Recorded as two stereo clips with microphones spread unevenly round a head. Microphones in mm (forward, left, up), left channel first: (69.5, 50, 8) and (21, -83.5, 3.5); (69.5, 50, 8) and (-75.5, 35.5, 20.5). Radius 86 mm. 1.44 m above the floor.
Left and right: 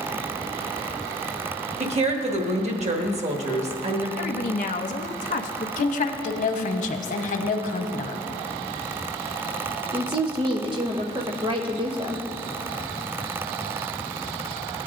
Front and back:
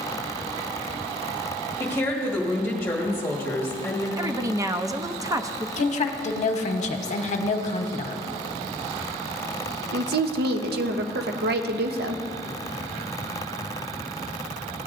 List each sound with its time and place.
1.8 s a woman speaking: 70° right, 1.4 m
4.2 s a woman speaking: 120° left, 0.5 m
5.8 s a woman speaking: 45° left, 1.0 m
9.9 s a woman speaking: 175° right, 0.7 m